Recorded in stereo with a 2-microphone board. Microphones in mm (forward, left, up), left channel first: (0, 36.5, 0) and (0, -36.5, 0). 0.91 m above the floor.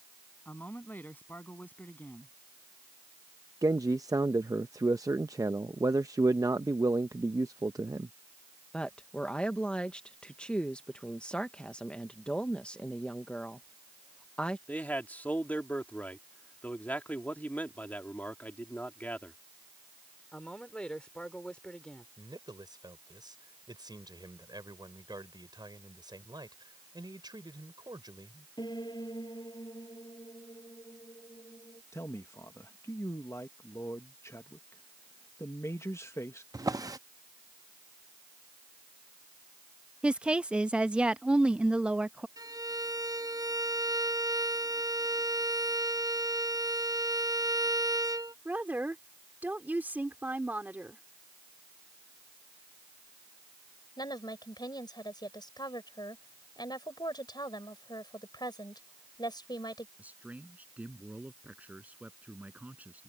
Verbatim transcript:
A moment later, Spargle whispered again. Genji sounded her through a certain channel whether she would not be willing to be useful to him. But were I obliged to choose between sarcasm and dullness in a young girl, I... They had sold their birthright, though exactly what he meant by that remark I did not gather. A moment later, Spargle whispered again. Nicholas felt this. It seemed to him that everyone regarded the Italian in the same light, and he had treated him cordially. Tell me, Father, do you like Lord Chadwick? The Major's face... His case is as yet only in the lower court. Brother, don't you sync my monitor. None of my companions had as yet discovered her, and I forbore to tell them of her for the present, lest we might... A strange, dim whirl of pictures swept through my consciousness.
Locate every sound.
0.5 s a man speaking: 25° left (ahead or behind)
3.6 s a man speaking: 55° right (ahead or behind)
8.7 s a woman speaking: 15° left (ahead or behind)
14.7 s a man speaking: 25° left (ahead or behind)
20.3 s a man speaking: 15° left (ahead or behind)
22.2 s a man speaking: 80° right
28.6 s a piano: 80° left
31.9 s a man speaking: 40° left (ahead or behind)
36.5 s a drawer: 60° right (ahead or behind)
40.0 s a woman speaking: 15° right (ahead or behind)
42.4 s a violin: 60° right (ahead or behind)
48.5 s a woman speaking: 25° right (ahead or behind)
54.0 s a woman speaking: 80° left
60.0 s a man speaking: 20° right (ahead or behind)